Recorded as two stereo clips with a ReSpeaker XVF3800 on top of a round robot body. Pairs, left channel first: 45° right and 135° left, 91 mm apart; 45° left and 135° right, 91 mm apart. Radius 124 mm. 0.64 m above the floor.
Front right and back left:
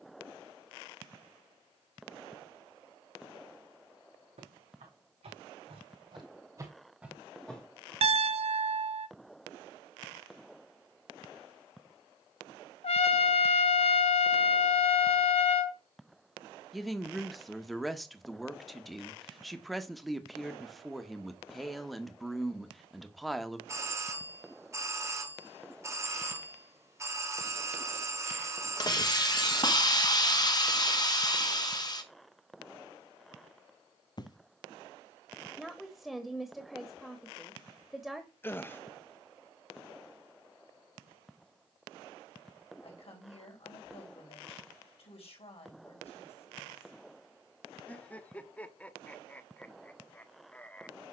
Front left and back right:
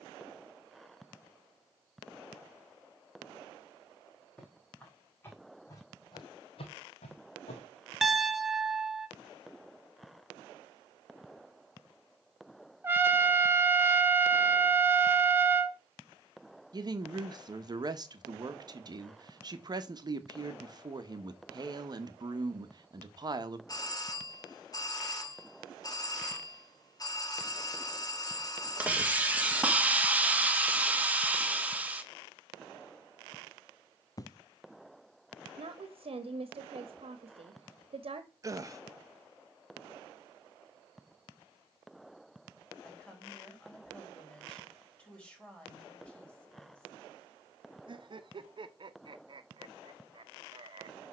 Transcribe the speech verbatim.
Giving Reuther the rest of the work to do, she presently appeared before him with pail and broom and a pile of... Notwithstanding Mister Craig's prophecy, the dark... Ugh. I come here on a pilgrimage to a shrine where peace is.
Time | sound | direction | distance
4.4 | footsteps | 125° left | 2.5 m
8.0 | a piano | 140° left | 0.8 m
12.8 | a trumpet | 65° right | 0.6 m
16.7 | a woman speaking | 135° right | 1.3 m
23.7 | a doorbell | 80° left | 1.4 m
28.8 | a hiss | 65° right | 1.5 m
34.2 | an explosion | 5° right | 0.6 m
35.6 | a woman speaking | 135° right | 1.3 m
38.4 | a gasp | 100° right | 1.0 m
42.8 | a woman speaking | 35° right | 4.5 m
47.9 | laughter | 120° right | 1.1 m